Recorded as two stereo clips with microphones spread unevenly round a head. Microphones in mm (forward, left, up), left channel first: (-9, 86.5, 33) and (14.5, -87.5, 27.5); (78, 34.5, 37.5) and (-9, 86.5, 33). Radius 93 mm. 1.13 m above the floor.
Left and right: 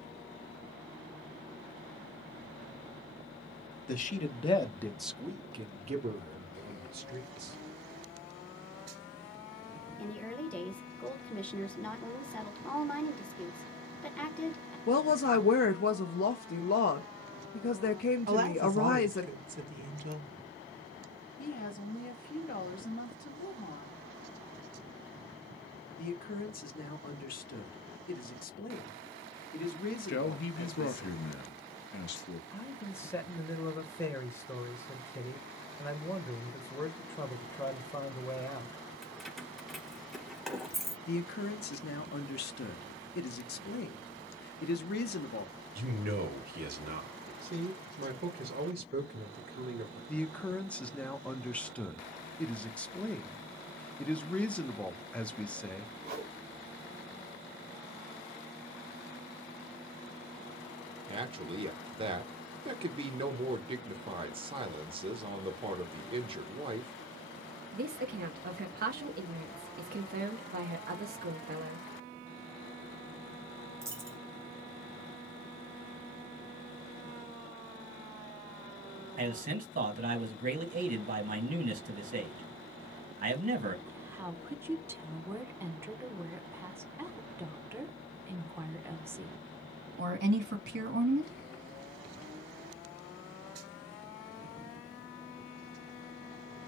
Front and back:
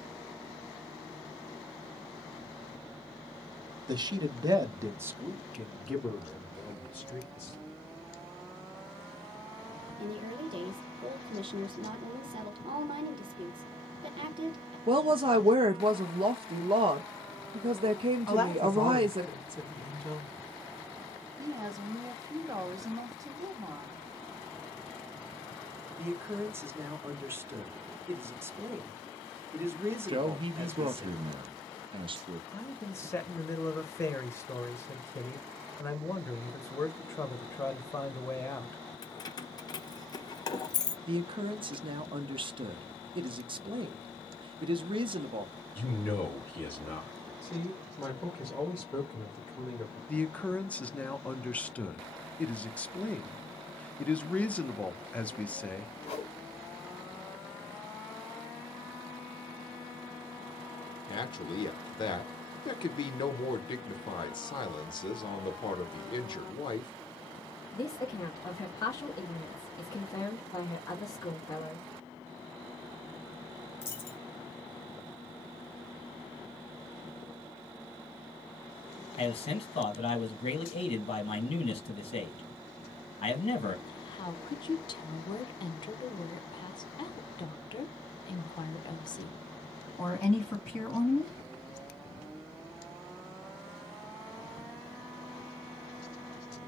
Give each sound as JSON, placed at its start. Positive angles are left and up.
{"t": 3.9, "sound": "a man speaking", "azimuth_deg": 125, "distance_m": 0.8}
{"t": 10.0, "sound": "a woman speaking", "azimuth_deg": 180, "distance_m": 0.7}
{"t": 14.9, "sound": "a woman speaking", "azimuth_deg": 125, "distance_m": 0.5}
{"t": 18.3, "sound": "a woman speaking", "azimuth_deg": -110, "distance_m": 1.5}
{"t": 21.4, "sound": "a woman speaking", "azimuth_deg": 110, "distance_m": 1.0}
{"t": 26.0, "sound": "a man speaking", "azimuth_deg": 90, "distance_m": 1.0}
{"t": 30.1, "sound": "a man speaking", "azimuth_deg": 115, "distance_m": 0.6}
{"t": 32.5, "sound": "a man speaking", "azimuth_deg": 25, "distance_m": 0.9}
{"t": 39.0, "sound": "keys jangling", "azimuth_deg": 10, "distance_m": 0.7}
{"t": 41.1, "sound": "a man speaking", "azimuth_deg": 125, "distance_m": 0.7}
{"t": 45.8, "sound": "a man speaking", "azimuth_deg": -105, "distance_m": 1.3}
{"t": 47.4, "sound": "a man speaking", "azimuth_deg": -110, "distance_m": 1.1}
{"t": 50.1, "sound": "a man speaking", "azimuth_deg": 25, "distance_m": 0.6}
{"t": 56.0, "sound": "a whoosh", "azimuth_deg": -50, "distance_m": 1.6}
{"t": 61.1, "sound": "a man speaking", "azimuth_deg": -40, "distance_m": 0.9}
{"t": 67.7, "sound": "a woman speaking", "azimuth_deg": -85, "distance_m": 0.7}
{"t": 73.8, "sound": "a dropped coin", "azimuth_deg": -20, "distance_m": 0.8}
{"t": 79.2, "sound": "a man speaking", "azimuth_deg": -50, "distance_m": 1.7}
{"t": 83.8, "sound": "a woman speaking", "azimuth_deg": -10, "distance_m": 0.8}
{"t": 90.0, "sound": "a woman speaking", "azimuth_deg": -105, "distance_m": 1.6}